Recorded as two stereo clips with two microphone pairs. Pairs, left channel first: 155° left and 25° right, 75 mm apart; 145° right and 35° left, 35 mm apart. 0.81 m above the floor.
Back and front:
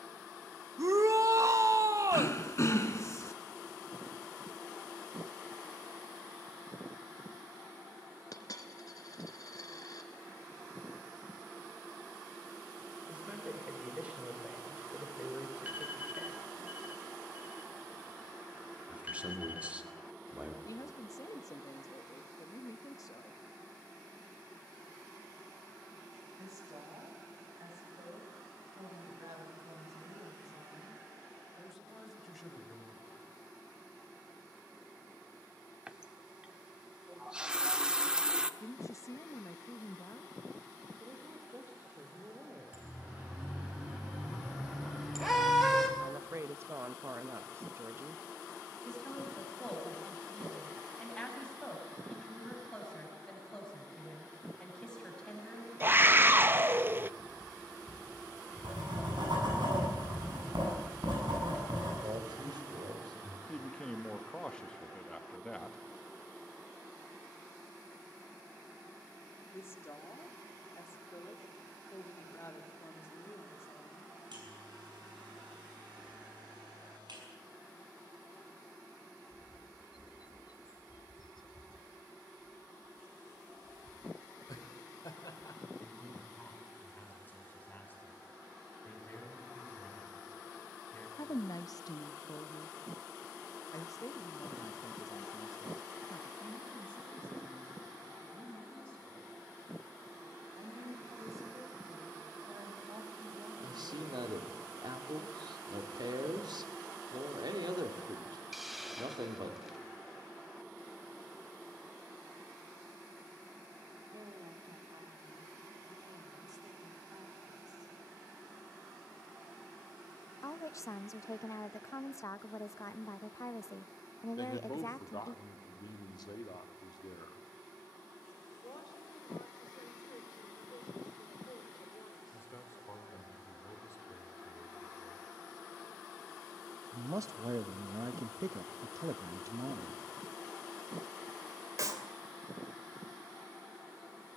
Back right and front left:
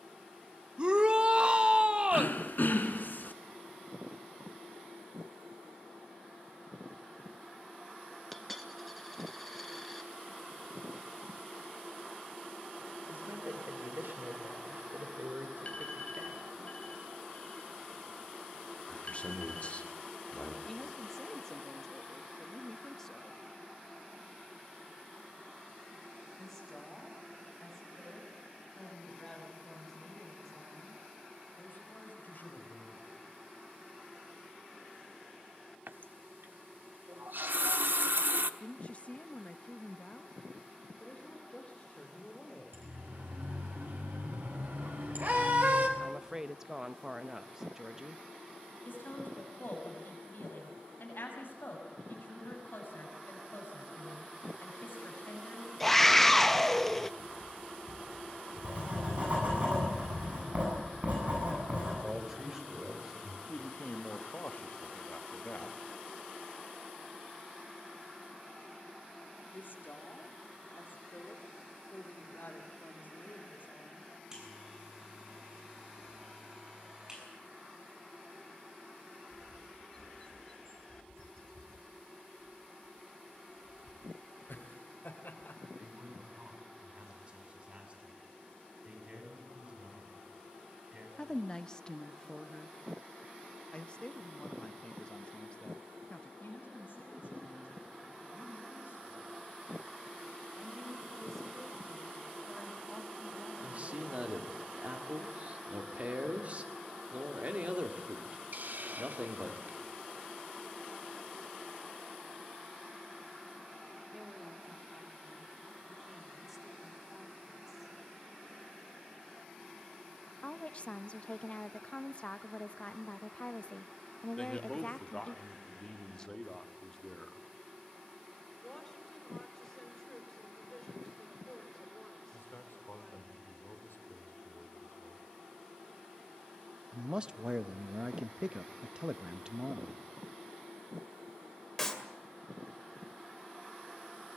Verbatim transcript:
Some weeks, no. He has been saying some things lately that made me think so. This dog, I suppose, probably rather clumsy or design. I suppose that you should have been. Didn't you see him when I threw him down? I'm afraid it's gone far enough, said Georgie. His voice was full of feeling, and as he spoke, he drew her closer and closer to him, and kissed her tenderly. All trees grow. He became more cautious of it after that. This dog, I suppose, could be out of one's room or something. Have a nice dinner for her. I stayed in one of my papers on Tuesday. Not a thing I can say is in there. I see neither apples, nor pears, nor any other fruit. Nothing but all rich sons are taken out of the common stock of what is gotten by their piracy, and a very exact... They had both forgotten that Demon Zadok was there. Washington marched to send troops in position to the fort at once. I must wire them where I can pick up a telegram tomorrow.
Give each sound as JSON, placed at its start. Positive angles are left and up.
{"t": 0.8, "sound": "a shout", "azimuth_deg": -10, "distance_m": 1.0}
{"t": 2.1, "sound": "throat clearing", "azimuth_deg": -160, "distance_m": 1.2}
{"t": 8.3, "sound": "a dropped coin", "azimuth_deg": 120, "distance_m": 1.7}
{"t": 13.1, "sound": "a man speaking", "azimuth_deg": 45, "distance_m": 2.5}
{"t": 15.7, "sound": "an alarm", "azimuth_deg": -90, "distance_m": 4.5}
{"t": 18.9, "sound": "a man speaking", "azimuth_deg": -95, "distance_m": 2.0}
{"t": 20.6, "sound": "a woman speaking", "azimuth_deg": 135, "distance_m": 1.2}
{"t": 26.4, "sound": "a woman speaking", "azimuth_deg": -65, "distance_m": 5.5}
{"t": 31.6, "sound": "a man speaking", "azimuth_deg": -115, "distance_m": 4.0}
{"t": 35.9, "sound": "a running tap", "azimuth_deg": 55, "distance_m": 1.1}
{"t": 38.6, "sound": "a woman speaking", "azimuth_deg": 175, "distance_m": 0.6}
{"t": 41.0, "sound": "a woman speaking", "azimuth_deg": -85, "distance_m": 2.5}
{"t": 42.7, "sound": "a siren", "azimuth_deg": 45, "distance_m": 7.5}
{"t": 46.0, "sound": "a woman speaking", "azimuth_deg": -25, "distance_m": 0.6}
{"t": 48.9, "sound": "a woman speaking", "azimuth_deg": -125, "distance_m": 6.0}
{"t": 55.8, "sound": "a scream", "azimuth_deg": -60, "distance_m": 0.7}
{"t": 57.2, "sound": "writing", "azimuth_deg": -15, "distance_m": 9.5}
{"t": 62.0, "sound": "a man speaking", "azimuth_deg": -40, "distance_m": 4.0}
{"t": 63.5, "sound": "a man speaking", "azimuth_deg": -125, "distance_m": 1.1}
{"t": 69.5, "sound": "a woman speaking", "azimuth_deg": -150, "distance_m": 2.5}
{"t": 74.3, "sound": "a buzzer", "azimuth_deg": -35, "distance_m": 7.5}
{"t": 79.3, "sound": "a bird", "azimuth_deg": 140, "distance_m": 0.7}
{"t": 84.5, "sound": "laughter", "azimuth_deg": -165, "distance_m": 2.5}
{"t": 85.8, "sound": "a man speaking", "azimuth_deg": 90, "distance_m": 5.0}
{"t": 91.2, "sound": "a woman speaking", "azimuth_deg": 140, "distance_m": 0.7}
{"t": 93.7, "sound": "a man speaking", "azimuth_deg": 160, "distance_m": 0.5}
{"t": 96.4, "sound": "a woman speaking", "azimuth_deg": -130, "distance_m": 7.5}
{"t": 100.6, "sound": "a woman speaking", "azimuth_deg": -65, "distance_m": 5.0}
{"t": 103.6, "sound": "a man speaking", "azimuth_deg": -15, "distance_m": 1.9}
{"t": 108.5, "sound": "a hiss", "azimuth_deg": 65, "distance_m": 0.9}
{"t": 114.1, "sound": "a woman speaking", "azimuth_deg": -50, "distance_m": 2.5}
{"t": 120.4, "sound": "a woman speaking", "azimuth_deg": 170, "distance_m": 0.5}
{"t": 124.4, "sound": "a man speaking", "azimuth_deg": 145, "distance_m": 1.4}
{"t": 128.6, "sound": "a woman speaking", "azimuth_deg": 140, "distance_m": 3.0}
{"t": 132.3, "sound": "a man speaking", "azimuth_deg": -150, "distance_m": 2.0}
{"t": 136.9, "sound": "a man speaking", "azimuth_deg": -15, "distance_m": 0.6}
{"t": 141.8, "sound": "a clap", "azimuth_deg": -65, "distance_m": 2.5}